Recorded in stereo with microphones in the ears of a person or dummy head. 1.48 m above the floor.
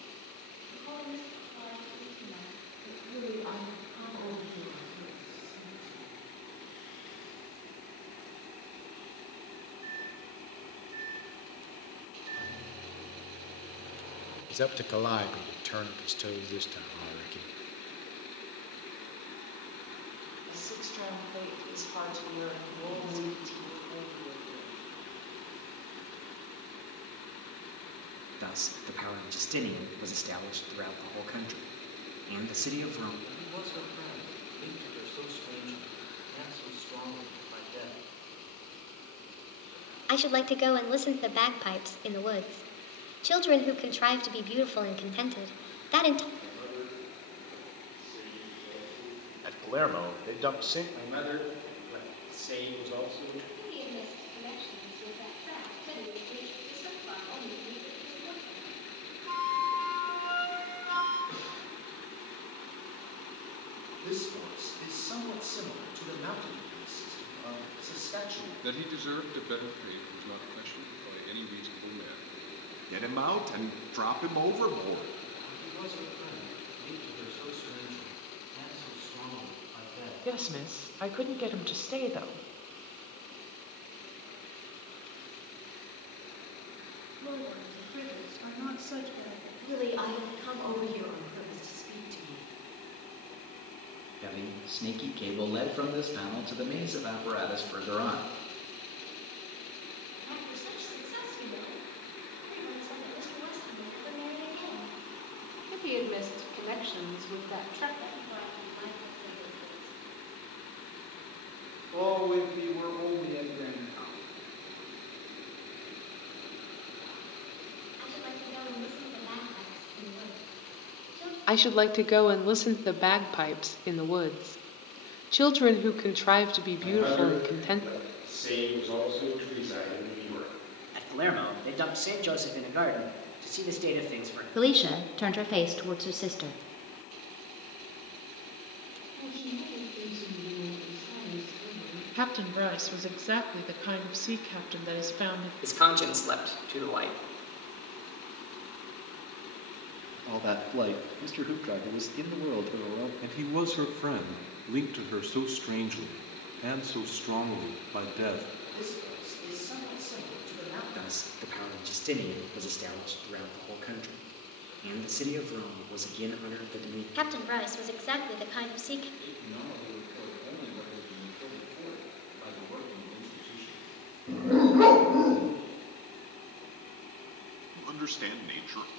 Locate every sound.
0.7 s a woman speaking: 65° right (ahead or behind), 4.5 m
3.0 s a woman speaking: 85° right, 2.0 m
9.8 s a microwave: 85° right, 5.5 m
14.5 s a man speaking: 55° left (ahead or behind), 0.6 m
20.5 s a woman speaking: 90° right, 3 m
22.8 s a man speaking: 35° right (ahead or behind), 2.0 m
28.4 s a man speaking: 75° right (ahead or behind), 1.0 m
33.2 s a man speaking: 40° right (ahead or behind), 2 m
40.1 s a woman speaking: 40° left (ahead or behind), 0.9 m
46.4 s a man speaking: 65° right (ahead or behind), 4.5 m
49.4 s a man speaking: 15° right (ahead or behind), 1.0 m
50.9 s a man speaking: 80° right, 3 m
53.6 s a woman speaking: 25° right (ahead or behind), 5.5 m
59.3 s a flute: 55° right (ahead or behind), 3.5 m
61.3 s a snare drum: 45° right (ahead or behind), 4.5 m
64.0 s a man speaking: 40° right (ahead or behind), 3 m
68.6 s a man speaking: 70° right (ahead or behind), 0.9 m
72.9 s a man speaking: 60° right (ahead or behind), 0.6 m
75.5 s a man speaking: 55° right (ahead or behind), 5 m
80.2 s a woman speaking: 5° right (ahead or behind), 0.8 m
87.2 s a woman speaking: 80° right, 2 m
89.6 s a woman speaking: 85° right, 3.5 m
94.2 s a man speaking: 20° right (ahead or behind), 3 m
100.2 s a woman speaking: 85° right, 5 m
105.7 s a woman speaking: 25° right (ahead or behind), 0.8 m
108.0 s a woman speaking: 75° right (ahead or behind), 5.5 m
111.9 s a man speaking: 45° right (ahead or behind), 2.5 m
118.0 s a woman speaking: 35° right (ahead or behind), 5.5 m
121.5 s a woman speaking: 25° left (ahead or behind), 0.6 m
126.8 s a man speaking: 30° right (ahead or behind), 3.5 m
130.9 s a man speaking: 60° right (ahead or behind), 1.1 m
134.6 s a woman speaking: centre (ahead or behind), 1.3 m
139.2 s a woman speaking: 45° right (ahead or behind), 2.5 m
142.2 s a woman speaking: 45° right (ahead or behind), 0.6 m
145.6 s a man speaking: 15° right (ahead or behind), 2 m
150.2 s a man speaking: 45° right (ahead or behind), 1.1 m
153.2 s a man speaking: 40° right (ahead or behind), 0.6 m
158.7 s a man speaking: 65° right (ahead or behind), 5 m
160.9 s a man speaking: 60° right (ahead or behind), 1.8 m
167.2 s a woman speaking: 10° left (ahead or behind), 1.5 m
169.2 s a man speaking: 45° right (ahead or behind), 3.5 m
174.3 s a dog barking: 20° right (ahead or behind), 3.5 m
177.8 s a man speaking: 55° right (ahead or behind), 0.6 m